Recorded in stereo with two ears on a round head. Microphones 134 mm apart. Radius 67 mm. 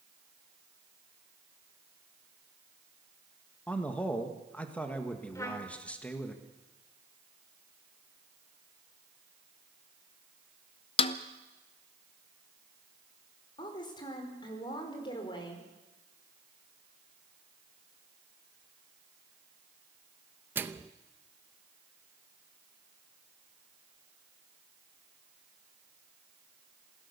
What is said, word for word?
On the whole, I thought I would be wise to stay with it. All this time, I longed to get away.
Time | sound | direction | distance
3.7 | a man speaking | 10° left (ahead or behind) | 1.9 m
5.3 | a trumpet | 20° left (ahead or behind) | 2.5 m
11.0 | a snare drum | 35° left (ahead or behind) | 0.8 m
13.6 | a woman speaking | 30° left (ahead or behind) | 4.5 m
20.6 | a microwave | 15° right (ahead or behind) | 0.9 m